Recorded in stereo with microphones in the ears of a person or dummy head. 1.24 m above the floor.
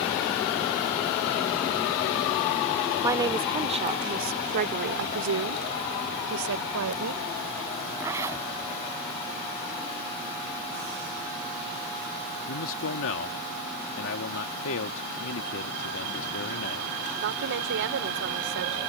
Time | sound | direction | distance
3.0 | a woman speaking | 10° right (ahead or behind) | ?
8.0 | a zipper | 20° right (ahead or behind) | ?
12.5 | a man speaking | 65° left (ahead or behind) | ?
17.2 | a woman speaking | 55° right (ahead or behind) | ?